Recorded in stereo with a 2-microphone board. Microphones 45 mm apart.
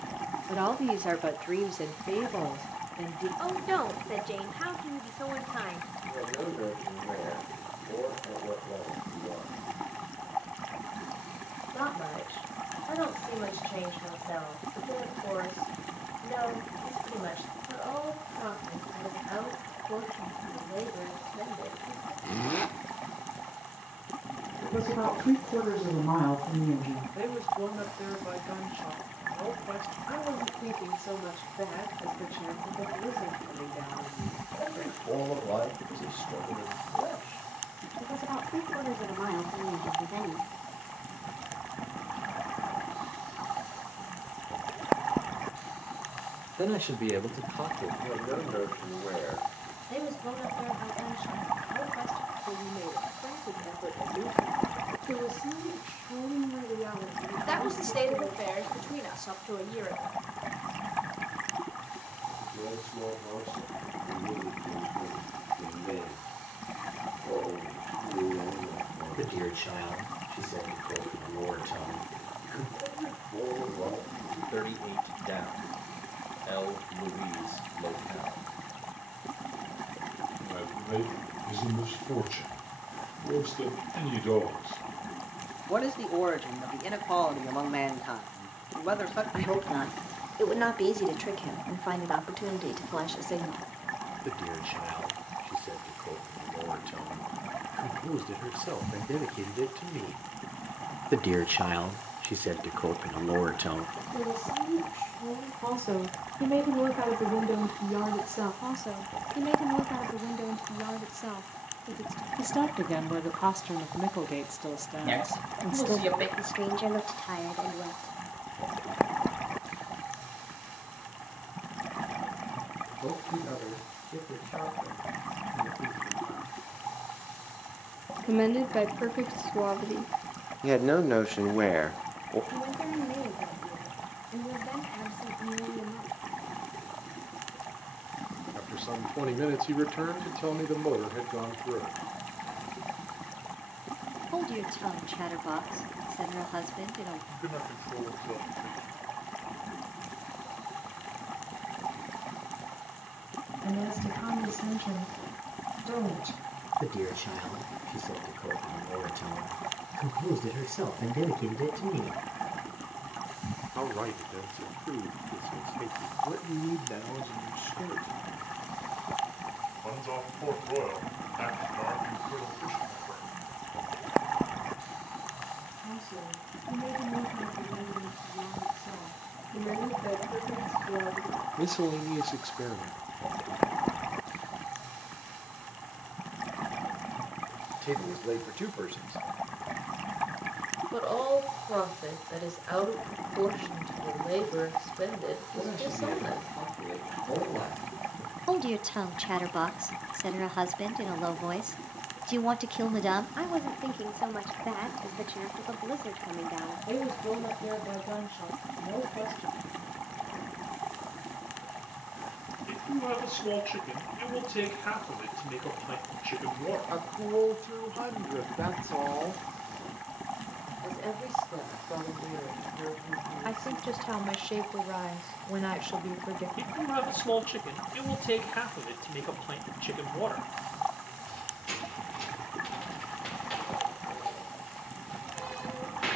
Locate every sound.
0.5 s a woman speaking: 40° right (ahead or behind), 1.1 m; by 3.3 s 35° left (ahead or behind), 1.3 m
3.4 s a woman speaking: centre (ahead or behind), 1.2 m
6.1 s a man speaking: 40° left (ahead or behind), 7 m
11.7 s a woman speaking: 50° left (ahead or behind), 3 m
17.7 s a woman speaking: 55° right (ahead or behind), 3.5 m
22.2 s a zipper: 35° left (ahead or behind), 0.9 m
24.6 s a woman speaking: 30° left (ahead or behind), 6.5 m
27.1 s a woman speaking: 45° right (ahead or behind), 2.5 m
30.1 s a woman speaking: 45° left (ahead or behind), 8 m
34.5 s a man speaking: 30° left (ahead or behind), 2.5 m
38.0 s a woman speaking: 55° right (ahead or behind), 1.9 m
46.6 s a man speaking: 50° right (ahead or behind), 1.8 m
48.0 s a man speaking: 55° left (ahead or behind), 2 m
49.9 s a woman speaking: 10° left (ahead or behind), 6 m
52.5 s a woman speaking: 35° left (ahead or behind), 1.5 m
54.9 s a woman speaking: 30° right (ahead or behind), 4.5 m
57.5 s a woman speaking: 10° left (ahead or behind), 1.4 m
62.3 s a man speaking: 25° left (ahead or behind), 7.5 m
69.2 s a man speaking: 60° left (ahead or behind), 8 m
72.7 s a man speaking: centre (ahead or behind), 3.5 m
74.5 s a man speaking: 65° left (ahead or behind), 1.9 m
80.4 s a man speaking: 30° left (ahead or behind), 7.5 m
85.7 s a man speaking: 25° left (ahead or behind), 0.9 m
89.3 s a woman speaking: 10° left (ahead or behind), 1.5 m
94.2 s a man speaking: 30° right (ahead or behind), 1.2 m
101.1 s a man speaking: 40° right (ahead or behind), 0.9 m
104.0 s a woman speaking: 55° left (ahead or behind), 9 m
105.6 s a woman speaking: 55° right (ahead or behind), 1.3 m
108.6 s a woman speaking: 5° left (ahead or behind), 0.8 m
112.4 s a woman speaking: centre (ahead or behind), 0.9 m
115.0 s a man speaking: 45° right (ahead or behind), 2.5 m
116.4 s a woman speaking: 20° left (ahead or behind), 0.8 m
123.0 s a man speaking: 35° left (ahead or behind), 5 m
128.2 s a woman speaking: 25° right (ahead or behind), 0.8 m
130.6 s a man speaking: 10° right (ahead or behind), 0.6 m
132.5 s a woman speaking: 35° left (ahead or behind), 1.5 m
138.6 s a man speaking: 30° right (ahead or behind), 1.3 m
144.3 s a woman speaking: 25° right (ahead or behind), 1.2 m
147.3 s a man speaking: 55° left (ahead or behind), 1.9 m
153.6 s a woman speaking: 50° right (ahead or behind), 5.5 m
156.8 s a man speaking: 70° right (ahead or behind), 3.5 m
163.8 s a man speaking: 40° right (ahead or behind), 1.0 m
166.2 s a man speaking: 50° left (ahead or behind), 1.4 m
169.8 s a man speaking: 20° left (ahead or behind), 3 m
175.8 s a woman speaking: 15° left (ahead or behind), 7 m
179.5 s a woman speaking: 65° left (ahead or behind), 9 m
181.6 s a man speaking: centre (ahead or behind), 0.8 m
187.8 s a man speaking: 35° right (ahead or behind), 1.9 m
190.9 s a woman speaking: 10° right (ahead or behind), 1.8 m
195.6 s a man speaking: 50° left (ahead or behind), 10 m
198.5 s a woman speaking: 20° right (ahead or behind), 0.6 m
203.4 s a woman speaking: 35° right (ahead or behind), 0.8 m
206.9 s a woman speaking: 70° left (ahead or behind), 9.5 m
212.7 s a man speaking: 30° left (ahead or behind), 5.5 m
216.9 s a woman speaking: 55° right (ahead or behind), 1.2 m
220.8 s a woman speaking: 10° left (ahead or behind), 2.5 m
223.4 s a woman speaking: 15° right (ahead or behind), 1.5 m
226.6 s a man speaking: 40° left (ahead or behind), 1.4 m
231.2 s a squeak: 10° left (ahead or behind), 3.5 m